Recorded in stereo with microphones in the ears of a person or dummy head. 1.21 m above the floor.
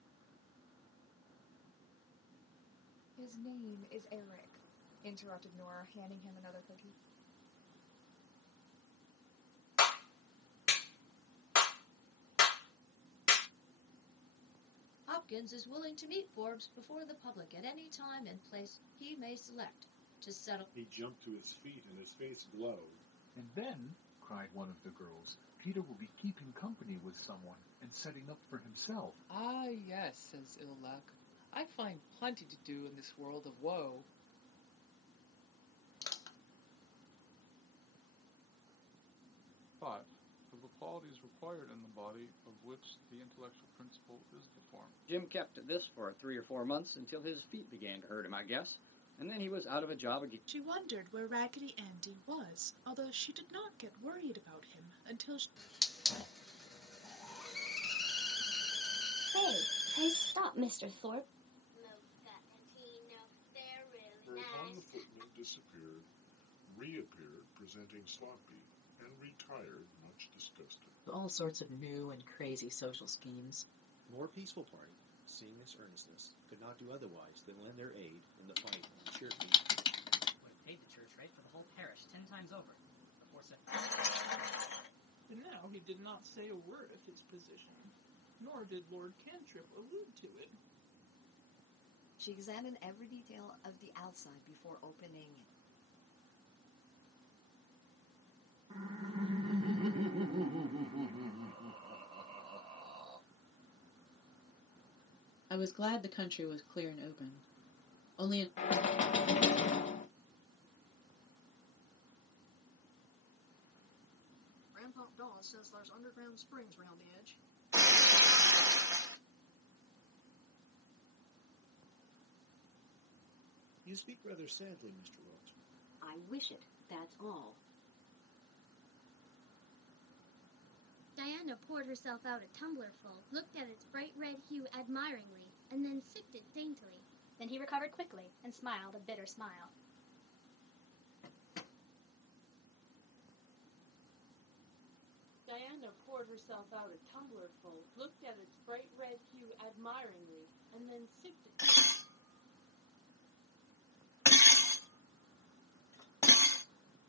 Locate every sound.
3.2 s a woman speaking: 20° left (ahead or behind), 1.3 m
9.8 s a clap: 60° left (ahead or behind), 1.7 m
15.1 s a woman speaking: 55° left (ahead or behind), 1.1 m
20.7 s a man speaking: 50° right (ahead or behind), 1.3 m
23.4 s a man speaking: 20° left (ahead or behind), 1.0 m
29.3 s a woman speaking: 45° left (ahead or behind), 0.8 m
36.0 s crushing: 20° left (ahead or behind), 0.6 m
39.8 s a man speaking: 5° right (ahead or behind), 0.7 m
45.1 s a man speaking: 10° left (ahead or behind), 0.6 m
50.5 s a woman speaking: 55° right (ahead or behind), 0.7 m
55.6 s a hiss: 5° left (ahead or behind), 0.8 m
59.3 s a woman speaking: 25° right (ahead or behind), 1.0 m
61.7 s singing: 55° left (ahead or behind), 1.9 m
64.2 s a man speaking: 70° left (ahead or behind), 2.5 m
71.1 s a woman speaking: 85° left, 2.0 m
74.1 s a man speaking: 30° right (ahead or behind), 0.6 m
78.6 s writing: 25° left (ahead or behind), 0.8 m
80.4 s a man speaking: 85° left, 1.8 m
83.7 s a rattle: 60° left (ahead or behind), 2.5 m
85.3 s a woman speaking: 60° right (ahead or behind), 0.9 m
92.2 s a woman speaking: 55° left (ahead or behind), 0.8 m
98.7 s laughter: 30° right (ahead or behind), 1.0 m
105.5 s a woman speaking: 20° left (ahead or behind), 0.6 m
108.6 s knocking: 40° left (ahead or behind), 0.7 m
114.7 s a woman speaking: 85° left, 1.7 m
117.7 s breaking glass: 20° right (ahead or behind), 1.0 m
123.8 s a man speaking: 40° right (ahead or behind), 0.8 m
126.0 s a woman speaking: 50° left (ahead or behind), 2.0 m
131.2 s a woman speaking: 45° right (ahead or behind), 0.7 m
137.4 s a woman speaking: 5° right (ahead or behind), 1.3 m
141.2 s a drawer: 45° left (ahead or behind), 1.3 m
145.5 s a woman speaking: 30° right (ahead or behind), 1.2 m
151.6 s dishes clattering: 15° left (ahead or behind), 0.8 m